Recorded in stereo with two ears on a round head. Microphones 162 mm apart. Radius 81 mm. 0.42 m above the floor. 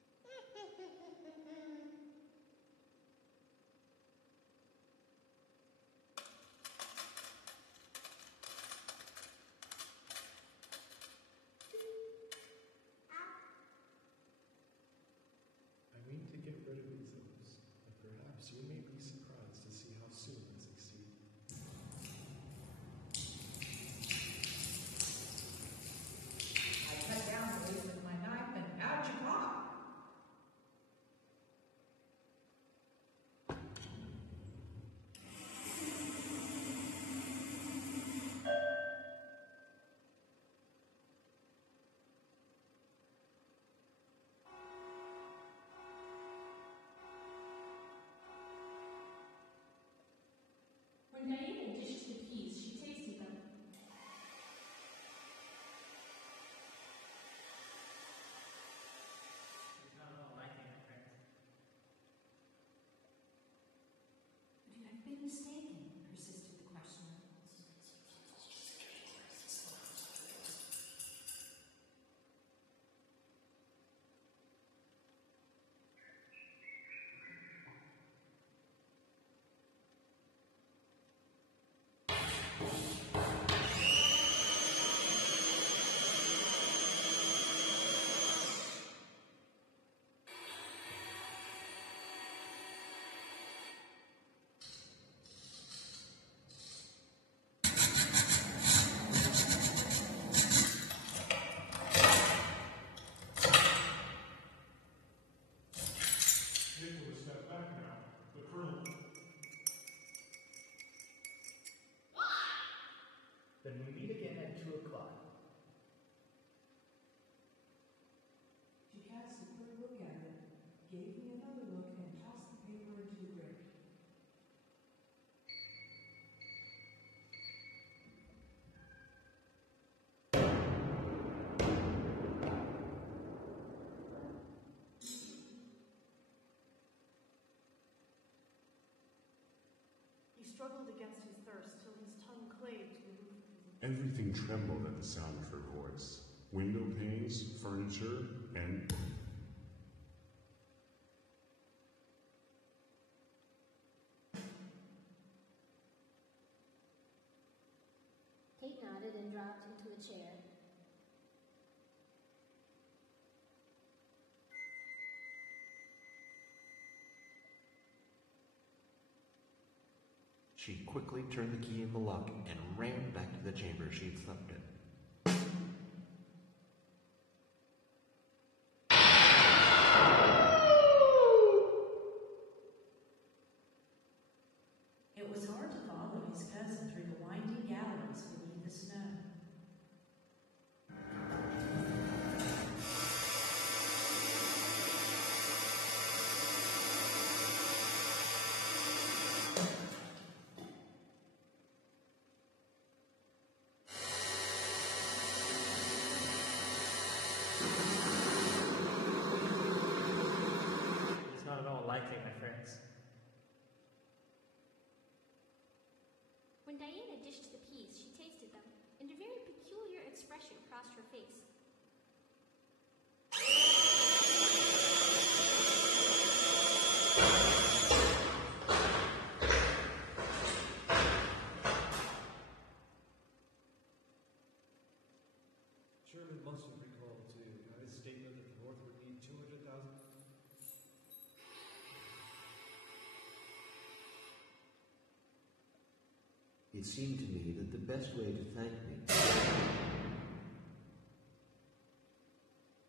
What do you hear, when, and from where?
0.2 s laughter: 5° left (ahead or behind), 0.8 m; by 1.9 s 10° left (ahead or behind), 2 m
6.2 s a dropped coin: 65° left (ahead or behind), 0.8 m
11.7 s a cowbell: 60° left (ahead or behind), 2.5 m
13.1 s a child speaking: 45° left (ahead or behind), 1.2 m
15.9 s a man speaking: 50° right (ahead or behind), 1.1 m
21.5 s dripping: 50° left (ahead or behind), 3 m
26.8 s a woman speaking: 55° right (ahead or behind), 2.0 m
33.5 s a drawer: 15° left (ahead or behind), 0.5 m
35.1 s sawing: 45° left (ahead or behind), 2.5 m
38.5 s a bell: 70° right (ahead or behind), 4 m
44.5 s a buzzer: 30° left (ahead or behind), 3.5 m
51.1 s a woman speaking: 20° right (ahead or behind), 3 m
53.7 s a hair dryer: 10° right (ahead or behind), 4 m
59.8 s a man speaking: 60° left (ahead or behind), 3.5 m
64.7 s a woman speaking: centre (ahead or behind), 3 m
67.5 s whispering: 40° left (ahead or behind), 2.5 m
69.5 s scissors: 40° left (ahead or behind), 3.5 m
76.0 s a bird: 50° right (ahead or behind), 3.5 m
82.1 s writing: 30° right (ahead or behind), 2.5 m
83.6 s a blender: 55° right (ahead or behind), 2 m
90.3 s a blender: 5° left (ahead or behind), 1.7 m
94.6 s a clink: 5° right (ahead or behind), 3 m
97.6 s writing: 30° right (ahead or behind), 0.5 m
100.6 s keys jangling: 45° left (ahead or behind), 1.4 m
106.8 s a man speaking: 15° right (ahead or behind), 3 m
108.8 s cutlery clinking: 40° right (ahead or behind), 0.6 m
112.1 s a shout: 70° left (ahead or behind), 4.5 m
113.6 s a man speaking: 20° left (ahead or behind), 1.2 m
118.9 s a woman speaking: 5° right (ahead or behind), 3.5 m
125.5 s a sliding door: 25° left (ahead or behind), 1.4 m
128.1 s a cat meowing: 40° right (ahead or behind), 3.5 m
130.3 s a gunshot: 45° right (ahead or behind), 1.5 m
135.0 s a clunk: 5° right (ahead or behind), 3.5 m
140.4 s a woman speaking: 5° right (ahead or behind), 1.3 m
143.8 s a man speaking: 20° right (ahead or behind), 0.8 m
148.9 s a thud: 65° left (ahead or behind), 1.0 m
154.3 s a snare drum: 75° right (ahead or behind), 1.5 m
158.6 s a woman speaking: 15° right (ahead or behind), 0.9 m
164.5 s a flute: 55° left (ahead or behind), 1.1 m
170.6 s a man speaking: 10° right (ahead or behind), 0.8 m
175.3 s a snare drum: centre (ahead or behind), 0.6 m
178.9 s a scream: 35° left (ahead or behind), 1.3 m
185.2 s a woman speaking: centre (ahead or behind), 3 m
190.9 s a sliding door: 65° left (ahead or behind), 1.8 m
192.8 s a drill: centre (ahead or behind), 3 m
199.6 s a splash: 25° right (ahead or behind), 1.8 m
203.9 s a drill: centre (ahead or behind), 2.5 m
207.6 s boiling: 20° right (ahead or behind), 0.6 m
211.3 s a man speaking: 20° left (ahead or behind), 0.8 m
216.7 s a woman speaking: 5° right (ahead or behind), 0.9 m
223.3 s a blender: 40° right (ahead or behind), 0.9 m
227.2 s footsteps: 40° right (ahead or behind), 4 m; by 231.8 s 10° right (ahead or behind), 4.5 m
231.9 s a clap: 20° right (ahead or behind), 4 m
236.1 s a man speaking: 35° right (ahead or behind), 1.2 m
240.0 s keys jangling: 25° left (ahead or behind), 2.5 m
241.4 s a blender: 60° right (ahead or behind), 3.5 m
246.7 s a man speaking: 15° right (ahead or behind), 0.8 m
249.1 s a door slam: 55° right (ahead or behind), 1.4 m